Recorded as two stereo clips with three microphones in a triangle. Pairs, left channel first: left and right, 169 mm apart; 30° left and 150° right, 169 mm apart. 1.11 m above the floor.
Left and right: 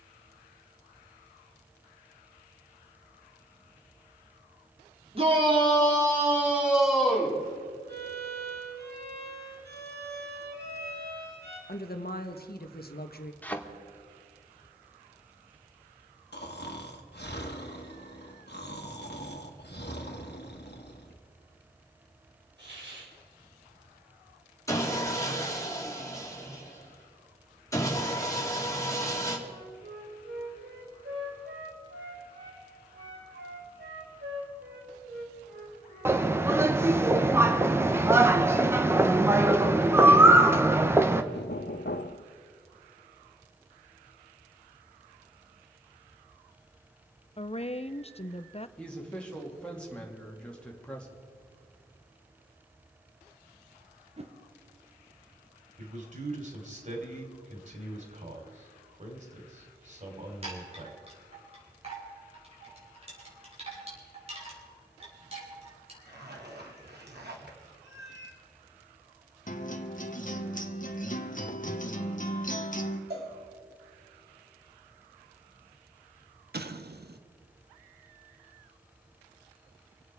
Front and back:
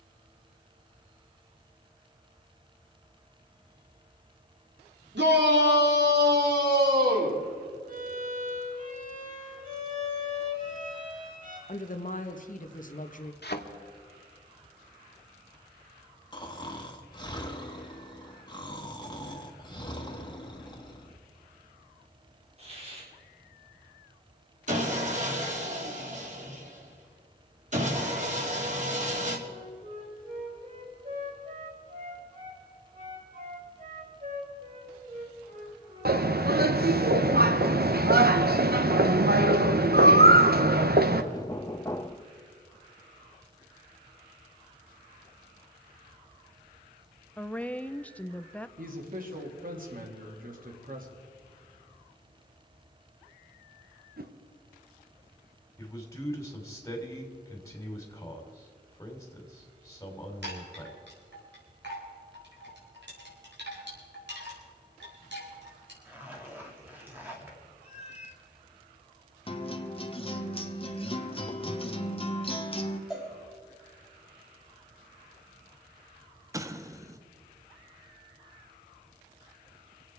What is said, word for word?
Goal! Under the mild heat of this luxury, arranged in the back. He's official fence manager just at present. It was due to some steady, continuous cause. For instance, some unknown plant.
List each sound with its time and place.
5.2 s a shout: 145° right, 3.5 m; by 7.4 s 175° left, 4 m
7.9 s a violin: 110° right, 4 m
11.7 s a woman speaking: 65° left, 1.2 m
13.4 s a thud: 10° left, 1.4 m
16.3 s snoring: 90° left, 1.6 m
22.6 s a hiss: 95° right, 4.5 m
24.7 s sawing: 165° left, 2.5 m
29.5 s a flute: 105° right, 3.5 m
36.0 s a bird: 165° right, 0.8 m
41.3 s knocking: 95° left, 0.6 m
47.4 s a woman speaking: 105° left, 0.5 m
48.8 s a man speaking: 175° left, 2.5 m
54.2 s a whoosh: 140° right, 1.1 m
55.8 s a man speaking: 45° right, 3 m
60.4 s a chime: 145° right, 4.5 m
66.0 s a zipper: 70° right, 2.5 m
67.8 s a cat meowing: 20° right, 1.7 m
69.5 s a guitar: 75° left, 1.1 m
73.1 s a cowbell: 65° right, 4 m
76.5 s an explosion: 80° right, 0.9 m